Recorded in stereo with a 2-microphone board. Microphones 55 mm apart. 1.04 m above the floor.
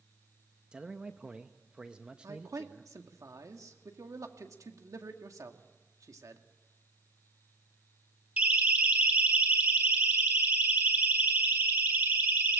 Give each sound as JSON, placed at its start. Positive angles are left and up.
{"t": 0.7, "sound": "a man speaking", "side_deg": -15, "distance_m": 0.8}
{"t": 2.2, "sound": "a man speaking", "side_deg": -75, "distance_m": 1.9}
{"t": 8.4, "sound": "a siren", "side_deg": -30, "distance_m": 5.5}